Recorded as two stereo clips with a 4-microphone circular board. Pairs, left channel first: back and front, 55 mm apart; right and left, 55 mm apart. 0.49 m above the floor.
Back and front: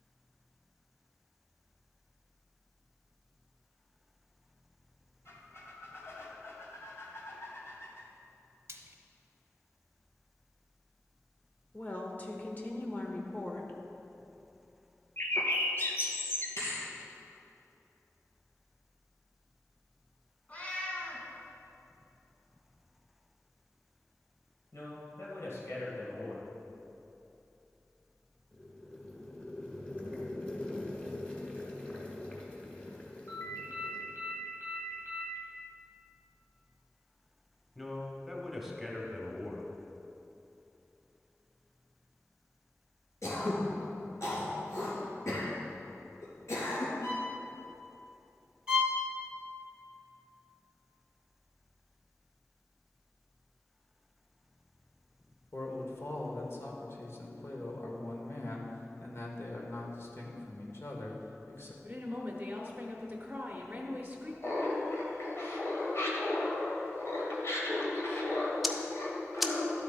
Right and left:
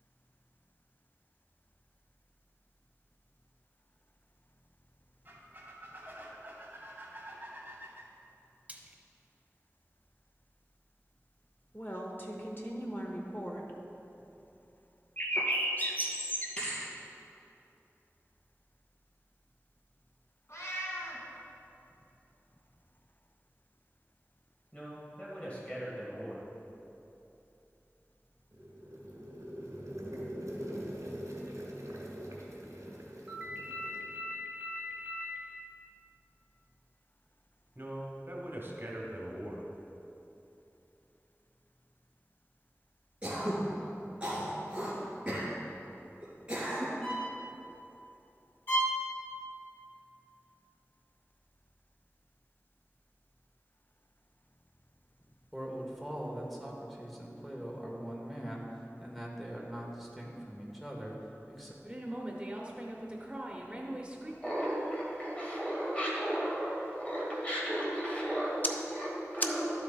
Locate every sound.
5.2 s a squeak: 145° left, 1.2 m
8.7 s frying: 30° left, 0.7 m
11.7 s a woman speaking: 130° right, 1.1 m
15.2 s a bird: 140° right, 1.1 m
16.6 s a thud: 160° right, 3 m
20.5 s a cat meowing: 120° right, 1.7 m
24.7 s a man speaking: 155° right, 1.9 m
28.5 s boiling: 115° left, 1.6 m
33.3 s a ringtone: 155° left, 1.9 m
37.8 s a man speaking: 90° left, 1.4 m
43.2 s throat clearing: 160° left, 3 m
47.0 s a violin: 170° right, 3 m
48.7 s a violin: 70° right, 1.6 m
55.5 s a man speaking: straight behind, 1.3 m
61.8 s a woman speaking: 35° left, 0.9 m
64.4 s laughter: 155° right, 2.5 m
68.6 s ticking: 85° right, 0.5 m